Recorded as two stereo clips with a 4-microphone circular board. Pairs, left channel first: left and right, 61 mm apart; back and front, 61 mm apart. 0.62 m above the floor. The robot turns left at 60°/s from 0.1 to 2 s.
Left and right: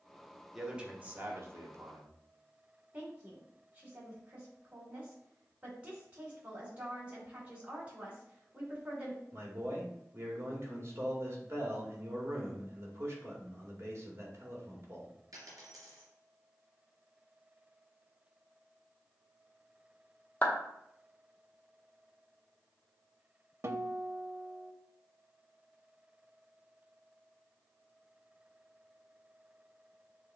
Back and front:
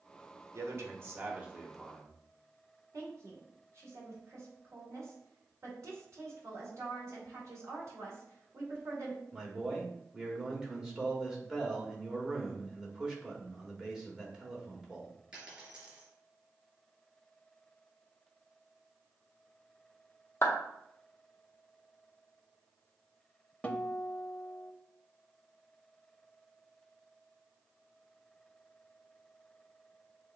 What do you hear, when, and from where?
0.5 s a man speaking: 5° right, 1.1 m; by 2.2 s 90° right, 1.1 m
2.9 s a woman speaking: 30° right, 2.5 m
9.3 s a man speaking: 75° right, 1.4 m
15.3 s a dropped coin: 70° right, 2.5 m
20.4 s a clap: 145° left, 1.1 m
23.6 s a guitar: 115° right, 0.5 m